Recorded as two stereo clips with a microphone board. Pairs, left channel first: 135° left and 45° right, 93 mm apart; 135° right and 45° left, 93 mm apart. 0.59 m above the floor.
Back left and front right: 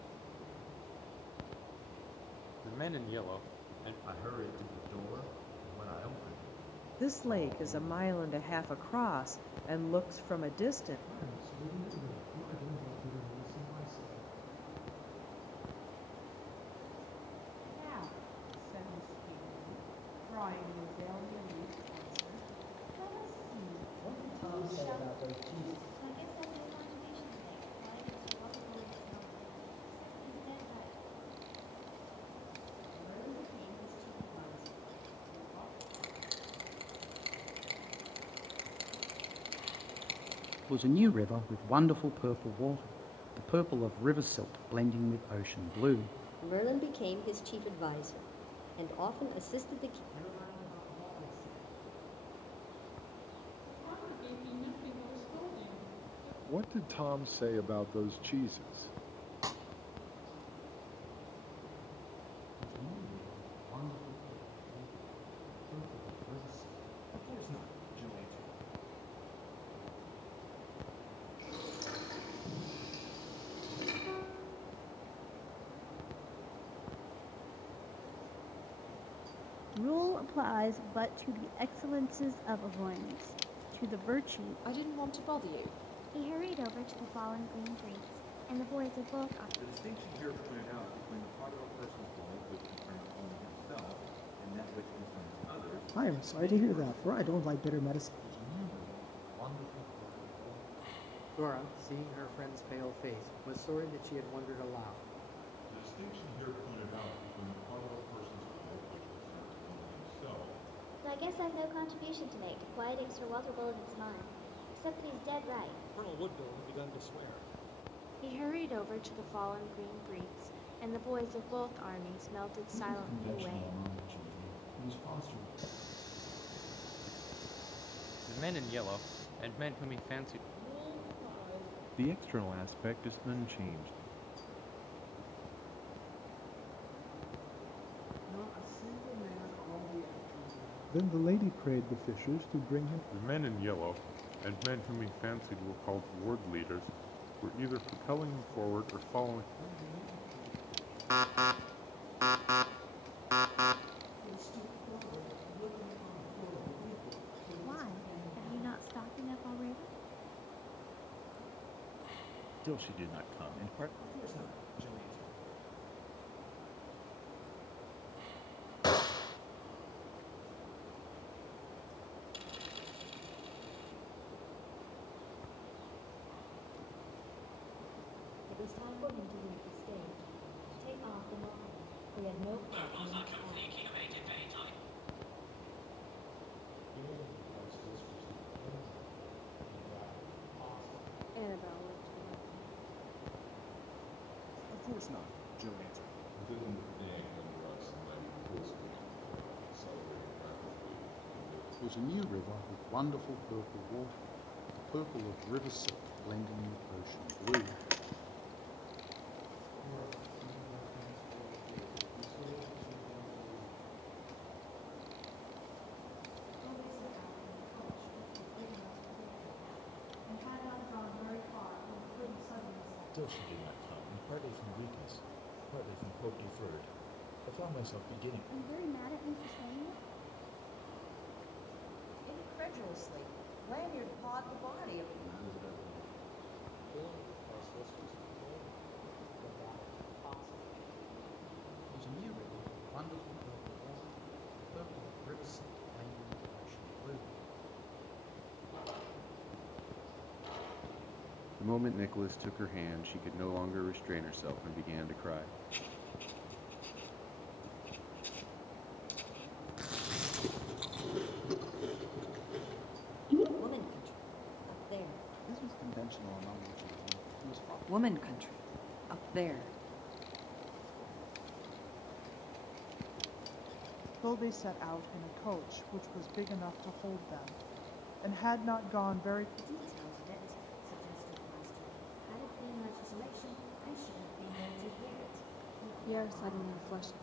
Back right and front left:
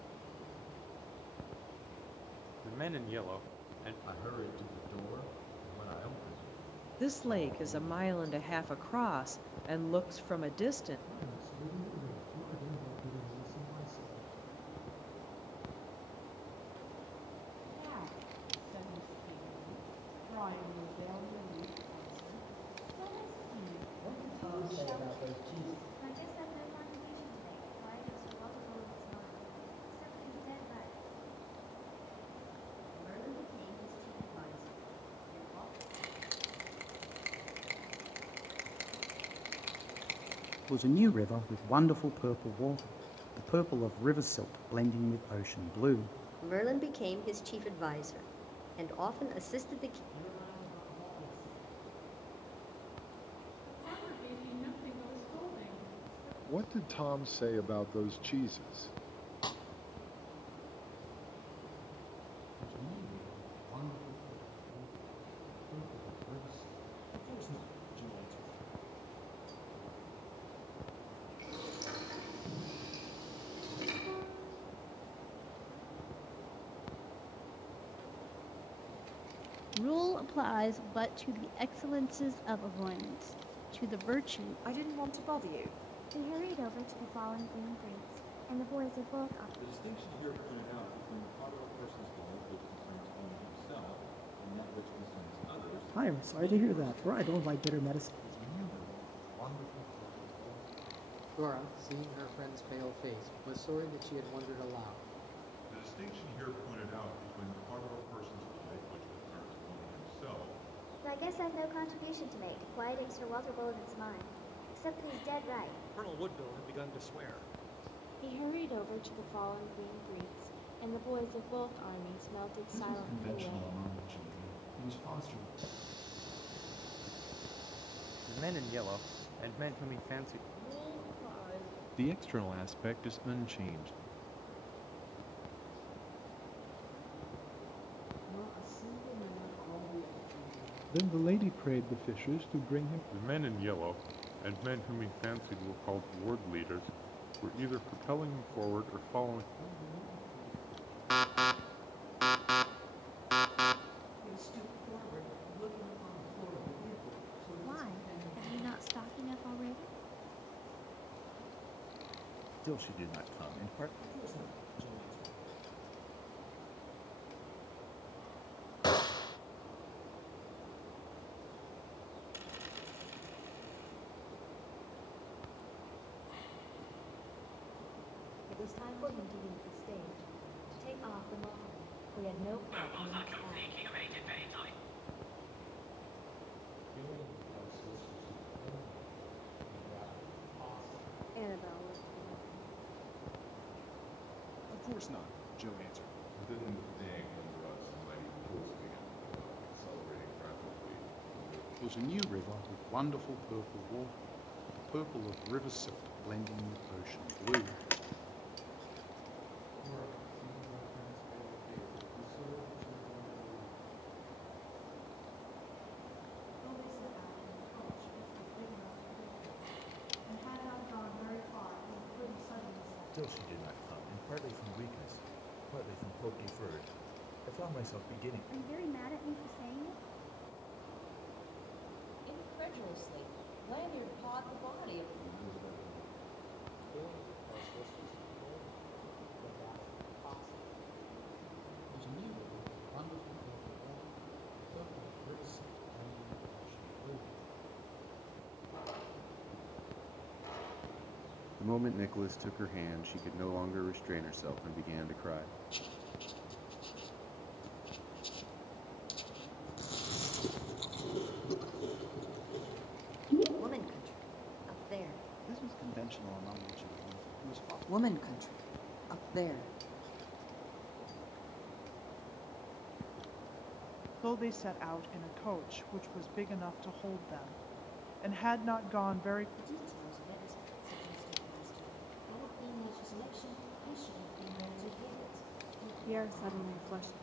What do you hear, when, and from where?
2.6 s a man speaking: 90° left, 0.9 m; by 4.0 s 120° left, 1.5 m
4.0 s a man speaking: 105° right, 5 m
7.0 s a woman speaking: 135° left, 0.7 m
11.1 s a man speaking: 25° left, 6 m
17.7 s a woman speaking: 10° left, 5.5 m
24.0 s a man speaking: 85° left, 4 m
26.0 s a woman speaking: 165° left, 5.5 m
33.0 s a woman speaking: 110° left, 8 m
35.8 s a finger snap: 20° right, 3 m
40.7 s a man speaking: 100° right, 0.6 m
46.4 s a woman speaking: 135° left, 1.7 m
50.1 s a man speaking: 165° right, 7.5 m
53.6 s a woman speaking: 160° left, 9.5 m
56.5 s a man speaking: 80° right, 0.6 m
59.4 s a snare drum: 100° right, 1.0 m
62.6 s a man speaking: 15° left, 4.5 m
67.1 s a man speaking: 150° right, 4 m
71.4 s boiling: 90° left, 9 m
74.1 s a piano: 55° left, 2 m
79.8 s a woman speaking: 50° right, 0.6 m
84.7 s a woman speaking: 105° left, 1.2 m
86.1 s a woman speaking: 30° left, 0.7 m
89.6 s a man speaking: 155° right, 9.5 m
96.0 s a man speaking: 100° left, 0.8 m
98.2 s a man speaking: 85° right, 3 m
101.4 s a man speaking: 80° left, 1.7 m
105.7 s a man speaking: 130° left, 7 m
111.0 s a woman speaking: 80° right, 2.5 m
116.0 s a man speaking: 135° left, 1.4 m
118.2 s a woman speaking: 135° right, 1.5 m
122.7 s a man speaking: 135° left, 6 m
125.6 s a running tap: 85° left, 2.5 m
128.3 s a man speaking: 55° left, 0.7 m
130.5 s a woman speaking: 50° right, 3 m
132.0 s a man speaking: 25° right, 0.6 m
138.3 s a woman speaking: 155° right, 8.5 m
140.9 s a man speaking: 155° left, 0.7 m
143.1 s a man speaking: 95° left, 0.7 m
149.5 s a man speaking: 150° right, 5.5 m
151.1 s an alarm: 45° right, 1.1 m
154.2 s a woman speaking: 140° left, 9 m
157.6 s a woman speaking: 125° left, 1.0 m
162.6 s a man speaking: 95° right, 0.6 m
164.0 s a man speaking: 55° left, 8 m
168.8 s a gunshot: straight behind, 0.8 m
172.3 s a dropped coin: 20° right, 4 m
178.5 s a woman speaking: 35° right, 3 m
182.7 s whispering: 25° right, 3.5 m
186.9 s a man speaking: 110° left, 5 m
191.3 s a woman speaking: 175° left, 1.3 m
194.7 s a man speaking: 50° right, 1.3 m
196.4 s a man speaking: 155° left, 8 m
201.8 s a man speaking: 140° left, 1.1 m
207.3 s crushing: 90° right, 1.4 m
209.8 s a man speaking: 105° left, 9.5 m
216.6 s a woman speaking: 170° left, 7 m
223.1 s a man speaking: 160° left, 2 m
228.5 s a woman speaking: 165° left, 1.7 m
232.3 s a woman speaking: 165° right, 3.5 m
235.2 s a man speaking: 125° right, 8 m
236.9 s a man speaking: 175° left, 2.5 m
241.9 s a man speaking: 50° left, 3 m
248.7 s a drawer: 165° left, 8.5 m
251.6 s a man speaking: 5° left, 0.8 m
255.7 s writing: 155° right, 1.0 m
259.8 s chewing: 125° right, 9.5 m
263.6 s a woman speaking: 125° left, 1.9 m
265.5 s a man speaking: 140° left, 1.0 m
267.9 s a woman speaking: 115° right, 1.2 m
274.2 s a woman speaking: 145° left, 0.8 m
279.6 s a woman speaking: 155° right, 10 m
286.1 s a woman speaking: 105° left, 1.2 m